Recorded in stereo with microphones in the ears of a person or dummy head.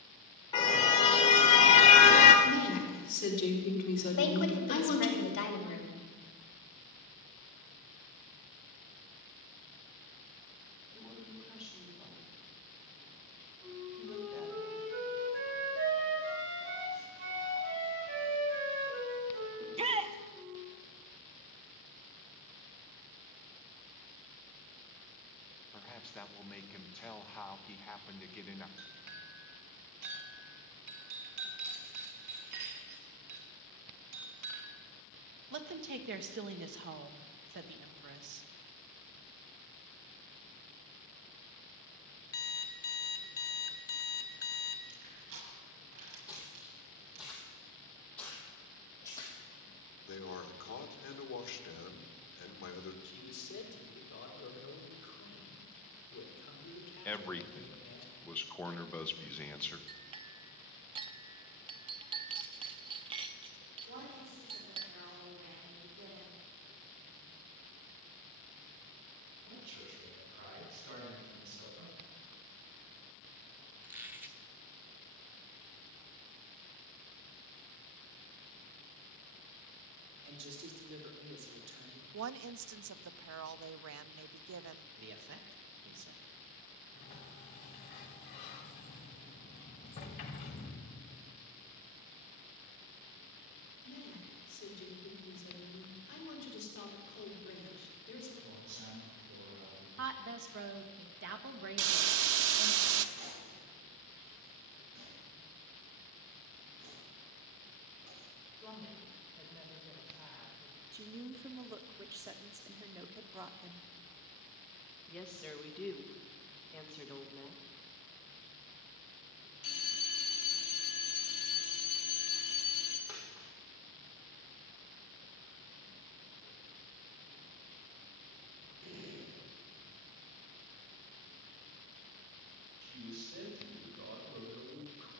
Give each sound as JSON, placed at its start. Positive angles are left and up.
{"t": 0.5, "sound": "a car horn", "side_deg": 25, "distance_m": 2.5}
{"t": 2.5, "sound": "a woman speaking", "side_deg": 45, "distance_m": 4.0}
{"t": 4.1, "sound": "a woman speaking", "side_deg": 65, "distance_m": 3.5}
{"t": 10.9, "sound": "a woman speaking", "side_deg": -5, "distance_m": 4.0}
{"t": 13.6, "sound": "a flute", "side_deg": -85, "distance_m": 7.5}
{"t": 19.6, "sound": "a shout", "side_deg": -30, "distance_m": 0.9}
{"t": 25.7, "sound": "a man speaking", "side_deg": 5, "distance_m": 1.1}
{"t": 28.8, "sound": "a clink", "side_deg": -55, "distance_m": 1.9}
{"t": 35.5, "sound": "a woman speaking", "side_deg": -60, "distance_m": 1.2}
{"t": 42.3, "sound": "an alarm clock", "side_deg": 15, "distance_m": 0.9}
{"t": 44.9, "sound": "crushing", "side_deg": -75, "distance_m": 8.0}
{"t": 46.3, "sound": "footsteps", "side_deg": -10, "distance_m": 3.5}
{"t": 50.1, "sound": "a man speaking", "side_deg": 70, "distance_m": 1.8}
{"t": 53.0, "sound": "a man speaking", "side_deg": 60, "distance_m": 5.0}
{"t": 57.0, "sound": "a man speaking", "side_deg": 10, "distance_m": 1.0}
{"t": 59.9, "sound": "a clink", "side_deg": -30, "distance_m": 0.5}
{"t": 63.9, "sound": "a woman speaking", "side_deg": -80, "distance_m": 4.5}
{"t": 69.4, "sound": "a man speaking", "side_deg": -80, "distance_m": 7.0}
{"t": 73.8, "sound": "a squeak", "side_deg": -10, "distance_m": 0.6}
{"t": 80.2, "sound": "a man speaking", "side_deg": -80, "distance_m": 3.5}
{"t": 82.1, "sound": "a woman speaking", "side_deg": -85, "distance_m": 0.5}
{"t": 85.0, "sound": "a man speaking", "side_deg": -65, "distance_m": 1.3}
{"t": 87.0, "sound": "a sliding door", "side_deg": 35, "distance_m": 1.7}
{"t": 93.8, "sound": "a woman speaking", "side_deg": 50, "distance_m": 5.0}
{"t": 98.4, "sound": "a man speaking", "side_deg": -90, "distance_m": 6.5}
{"t": 100.0, "sound": "a woman speaking", "side_deg": -60, "distance_m": 1.5}
{"t": 101.8, "sound": "a hiss", "side_deg": -75, "distance_m": 1.0}
{"t": 103.2, "sound": "cutlery clinking", "side_deg": -70, "distance_m": 9.0}
{"t": 108.6, "sound": "a woman speaking", "side_deg": 0, "distance_m": 5.0}
{"t": 110.9, "sound": "a woman speaking", "side_deg": -20, "distance_m": 0.6}
{"t": 115.1, "sound": "a woman speaking", "side_deg": 5, "distance_m": 1.7}
{"t": 119.6, "sound": "a bell", "side_deg": 30, "distance_m": 1.8}
{"t": 123.1, "sound": "a dropped coin", "side_deg": -10, "distance_m": 5.0}
{"t": 128.8, "sound": "a gunshot", "side_deg": -75, "distance_m": 5.0}
{"t": 132.8, "sound": "a man speaking", "side_deg": -90, "distance_m": 7.5}